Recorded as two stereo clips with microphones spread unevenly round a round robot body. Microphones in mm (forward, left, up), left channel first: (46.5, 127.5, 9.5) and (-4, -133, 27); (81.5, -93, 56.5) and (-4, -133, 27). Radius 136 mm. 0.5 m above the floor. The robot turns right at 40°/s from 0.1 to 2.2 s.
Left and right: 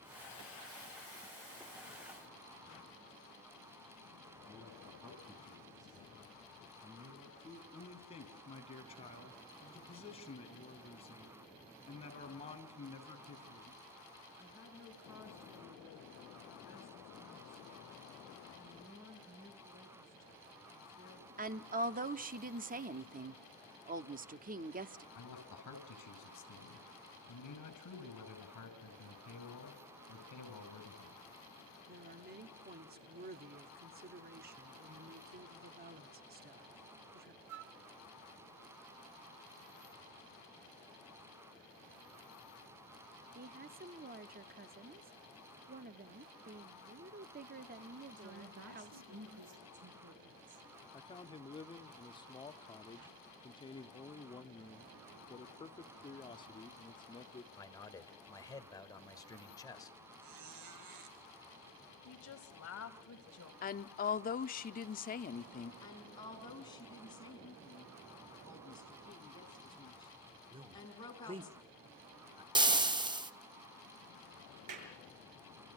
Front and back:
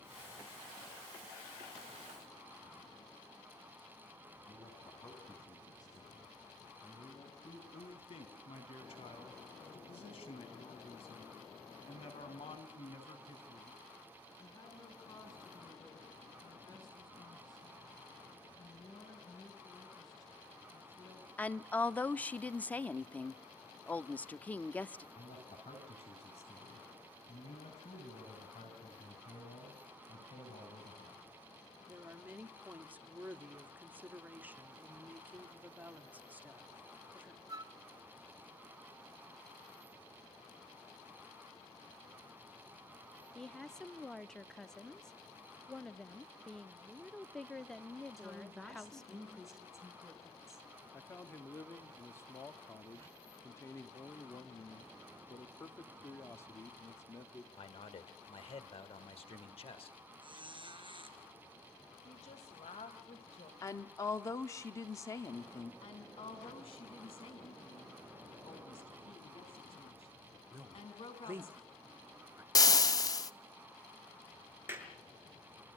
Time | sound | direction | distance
4.5 | a man speaking | 25° right | 5 m
7.7 | a man speaking | 10° left | 4 m
14.4 | a woman speaking | 20° right | 7 m
21.4 | a woman speaking | 65° right | 0.8 m
25.1 | a man speaking | 60° left | 4.5 m
31.9 | a woman speaking | 135° right | 1.2 m
37.5 | a flute | 115° right | 0.6 m
43.4 | a woman speaking | 85° right | 0.8 m
48.2 | a woman speaking | 65° right | 6 m
50.9 | a man speaking | 90° left | 1.0 m
57.5 | a man speaking | 5° left | 2 m
60.2 | a squeak | 120° right | 2.5 m
62.0 | a woman speaking | 50° left | 3.5 m
63.6 | a woman speaking | 90° left | 0.7 m
65.8 | a woman speaking | 5° left | 6 m
70.5 | a man speaking | 165° right | 1.4 m
72.5 | frying | 30° right | 1.1 m
74.7 | a clap | 90° right | 6 m